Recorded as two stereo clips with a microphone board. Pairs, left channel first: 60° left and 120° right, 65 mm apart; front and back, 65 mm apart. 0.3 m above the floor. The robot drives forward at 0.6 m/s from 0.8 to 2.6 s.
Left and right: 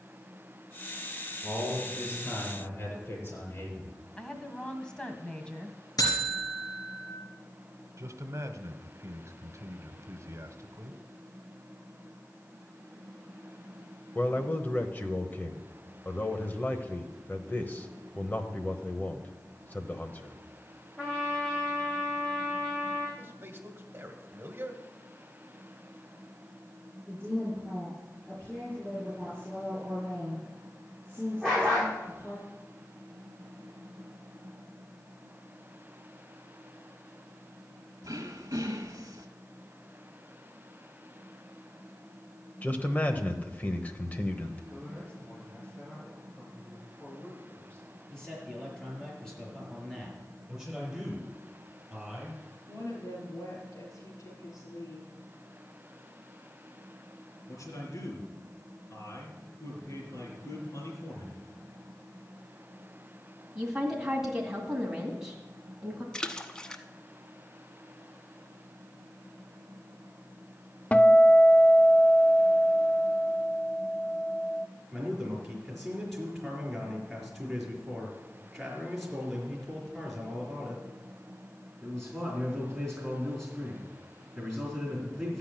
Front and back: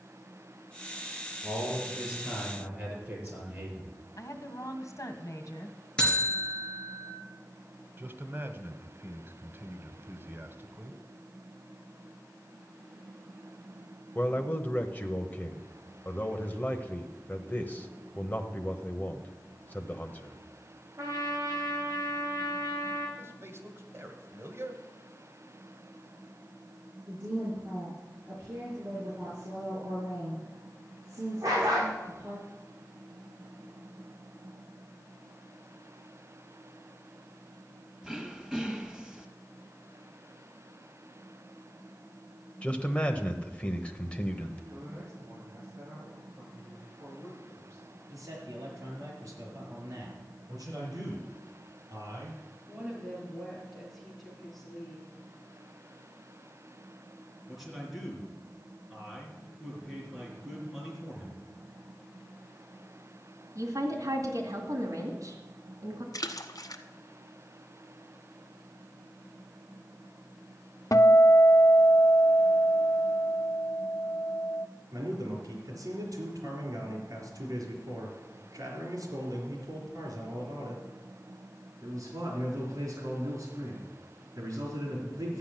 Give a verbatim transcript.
All this time I've had the fix on Hayden. I had the wrong stunt, Major. Just imagine it, Phoenix continued enthusiastically. Well, I will direct you, O King, although it is likely that this will not be what they want, said the hunter. This face looks very familiar. The demon plant, appearing today without soil or rain, seems to have Just imagine it, the Phoenix continued. He set the electron microscope up on that. What should I do? I? One of them wept as he took his leave. What should I do? I, who have paid my good money for him. You find it hard to get help on the ranch? In Manudamokhi had seen the two Tarmangani pass two days before. Chattering and scolding, he told Tarzan all about it. It was fought near a little place called Mill Spring. It resulted in a complete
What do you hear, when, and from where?
1.4 s a man speaking: 110° left, 6.5 m; by 3.9 s 115° left, 7 m
4.2 s a woman speaking: 15° right, 1.6 m
6.0 s a buzzer: 75° left, 3.5 m
8.0 s a man speaking: 135° right, 1.4 m
14.2 s a man speaking: 35° left, 1.0 m
21.0 s a trumpet: 135° left, 8 m
23.2 s a man speaking: 155° right, 1.8 m
27.1 s a woman speaking: 125° left, 7 m
31.4 s a dog barking: 140° left, 8 m
38.0 s throat clearing: 100° right, 1.3 m
42.6 s a man speaking: 40° left, 1.1 m
44.7 s a man speaking: 130° left, 7 m
48.1 s a man speaking: 140° left, 5.5 m
50.5 s a man speaking: 150° left, 7.5 m
52.7 s a woman speaking: 95° left, 4.5 m
57.5 s a man speaking: 90° left, 4.5 m
63.5 s a woman speaking: 160° left, 2 m
66.1 s a splash: 15° right, 0.9 m
70.9 s a guitar: straight ahead, 0.5 m
74.9 s a man speaking: 150° left, 4 m
81.8 s a man speaking: 145° left, 4 m